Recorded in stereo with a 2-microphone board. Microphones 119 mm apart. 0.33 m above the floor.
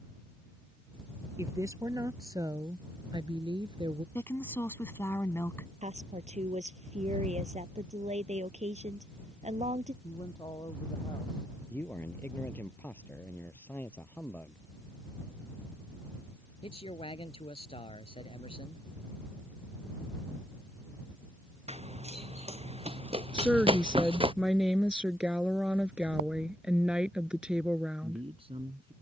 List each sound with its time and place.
1.4 s a woman speaking: 25° right (ahead or behind); by 4.0 s 45° right (ahead or behind)
4.2 s a woman speaking: 20° left (ahead or behind)
5.8 s a woman speaking: 75° right (ahead or behind)
10.0 s a man speaking: 40° left (ahead or behind)
11.7 s a man speaking: 15° left (ahead or behind)
16.6 s a man speaking: 55° left (ahead or behind)
21.7 s running footsteps: 60° right (ahead or behind); by 24.3 s 50° right (ahead or behind)
23.3 s a woman speaking: 10° right (ahead or behind)
28.0 s a man speaking: 50° right (ahead or behind)